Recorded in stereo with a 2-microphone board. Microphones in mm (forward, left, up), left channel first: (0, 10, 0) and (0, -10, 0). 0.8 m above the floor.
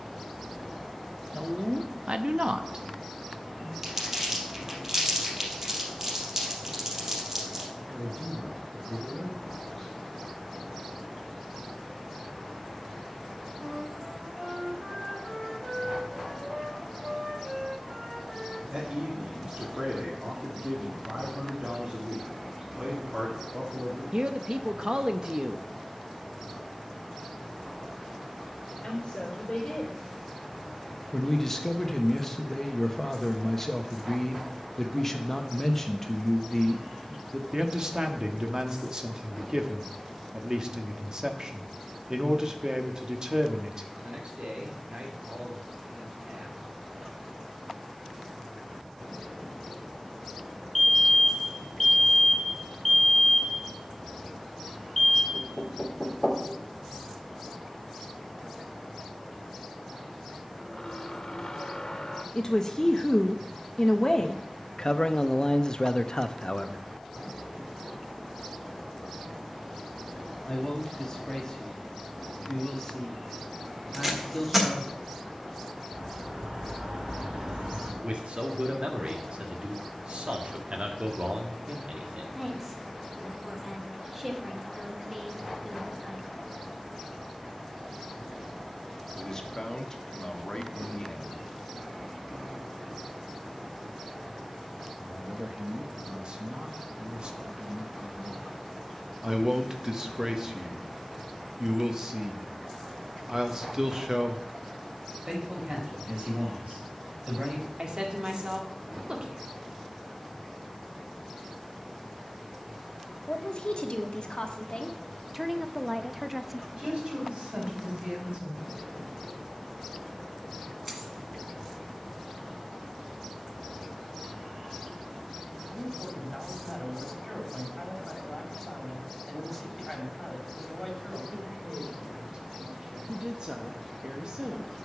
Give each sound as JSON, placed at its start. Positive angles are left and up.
{"t": 1.3, "sound": "a woman speaking", "side_deg": -35, "distance_m": 1.3}
{"t": 3.8, "sound": "crumpling", "side_deg": -25, "distance_m": 3.5}
{"t": 7.8, "sound": "a man speaking", "side_deg": 0, "distance_m": 3.0}
{"t": 13.6, "sound": "a flute", "side_deg": -30, "distance_m": 4.5}
{"t": 18.7, "sound": "a man speaking", "side_deg": -45, "distance_m": 2.0}
{"t": 24.1, "sound": "a man speaking", "side_deg": -40, "distance_m": 0.5}
{"t": 28.8, "sound": "a woman speaking", "side_deg": 40, "distance_m": 3.0}
{"t": 31.1, "sound": "a man speaking", "side_deg": 20, "distance_m": 0.9}
{"t": 37.5, "sound": "a man speaking", "side_deg": -35, "distance_m": 1.2}
{"t": 43.9, "sound": "a man speaking", "side_deg": -70, "distance_m": 2.5}
{"t": 50.8, "sound": "a fire alarm", "side_deg": 15, "distance_m": 1.5}
{"t": 55.3, "sound": "knocking", "side_deg": 0, "distance_m": 2.5}
{"t": 60.6, "sound": "a squeak", "side_deg": 35, "distance_m": 0.7}
{"t": 62.4, "sound": "a woman speaking", "side_deg": 25, "distance_m": 0.6}
{"t": 64.8, "sound": "a man speaking", "side_deg": 40, "distance_m": 0.5}
{"t": 70.5, "sound": "a man speaking", "side_deg": 30, "distance_m": 1.3}
{"t": 73.9, "sound": "tape being pulled", "side_deg": -10, "distance_m": 1.6}
{"t": 75.9, "sound": "a bird", "side_deg": -60, "distance_m": 2.0}
{"t": 78.0, "sound": "a man speaking", "side_deg": -65, "distance_m": 1.6}
{"t": 82.3, "sound": "a woman speaking", "side_deg": -15, "distance_m": 2.0}
{"t": 89.2, "sound": "a man speaking", "side_deg": 25, "distance_m": 1.3}
{"t": 95.0, "sound": "a man speaking", "side_deg": -45, "distance_m": 1.0}
{"t": 99.2, "sound": "a man speaking", "side_deg": -25, "distance_m": 1.1}
{"t": 105.2, "sound": "a man speaking", "side_deg": -50, "distance_m": 4.5}
{"t": 107.8, "sound": "a woman speaking", "side_deg": -50, "distance_m": 1.9}
{"t": 113.3, "sound": "a woman speaking", "side_deg": 55, "distance_m": 1.2}
{"t": 115.3, "sound": "a woman speaking", "side_deg": -5, "distance_m": 0.5}
{"t": 116.7, "sound": "a woman speaking", "side_deg": -60, "distance_m": 5.0}
{"t": 120.9, "sound": "a dropped coin", "side_deg": -10, "distance_m": 1.7}
{"t": 125.7, "sound": "a man speaking", "side_deg": 0, "distance_m": 2.5}
{"t": 131.3, "sound": "a woman speaking", "side_deg": -45, "distance_m": 2.5}
{"t": 133.1, "sound": "a woman speaking", "side_deg": -40, "distance_m": 0.8}